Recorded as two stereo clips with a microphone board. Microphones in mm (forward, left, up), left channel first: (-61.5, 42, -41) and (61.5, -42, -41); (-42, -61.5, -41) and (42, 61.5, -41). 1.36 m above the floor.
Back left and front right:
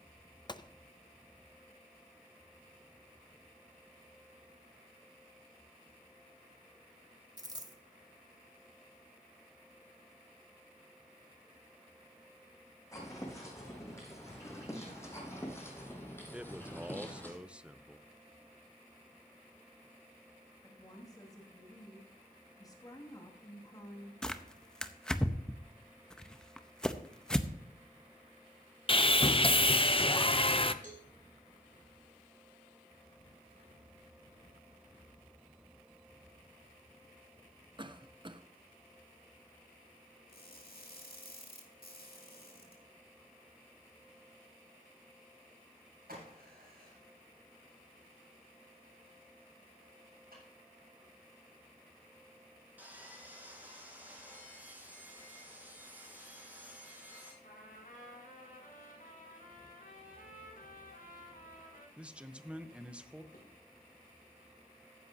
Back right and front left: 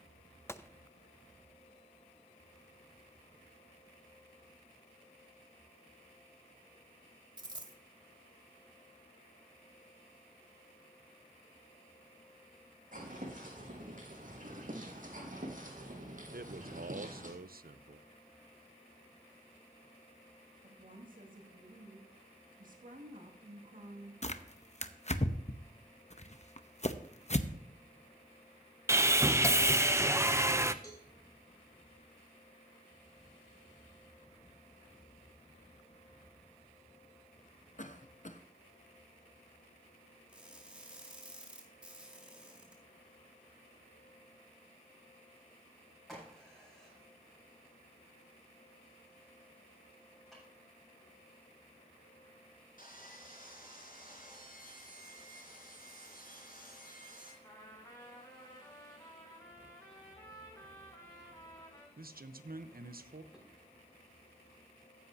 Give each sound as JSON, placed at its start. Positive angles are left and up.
{"t": 0.5, "sound": "a gunshot", "azimuth_deg": 175, "distance_m": 0.5}
{"t": 7.4, "sound": "a dropped coin", "azimuth_deg": 15, "distance_m": 1.4}
{"t": 12.9, "sound": "footsteps", "azimuth_deg": 80, "distance_m": 5.5}
{"t": 16.3, "sound": "a man speaking", "azimuth_deg": 50, "distance_m": 0.6}
{"t": 20.6, "sound": "a woman speaking", "azimuth_deg": 80, "distance_m": 2.5}
{"t": 24.2, "sound": "tearing paper", "azimuth_deg": -130, "distance_m": 0.7}
{"t": 28.9, "sound": "sawing", "azimuth_deg": 120, "distance_m": 0.6}
{"t": 30.8, "sound": "a cowbell", "azimuth_deg": -60, "distance_m": 3.0}
{"t": 37.8, "sound": "a cough", "azimuth_deg": -90, "distance_m": 0.6}
{"t": 40.3, "sound": "crushing", "azimuth_deg": 140, "distance_m": 2.5}
{"t": 46.1, "sound": "a crack", "azimuth_deg": -35, "distance_m": 7.5}
{"t": 52.8, "sound": "sawing", "azimuth_deg": -110, "distance_m": 3.5}
{"t": 57.4, "sound": "a trumpet", "azimuth_deg": 165, "distance_m": 5.5}
{"t": 62.0, "sound": "a man speaking", "azimuth_deg": 50, "distance_m": 0.8}
{"t": 63.3, "sound": "dishes clattering", "azimuth_deg": 140, "distance_m": 5.5}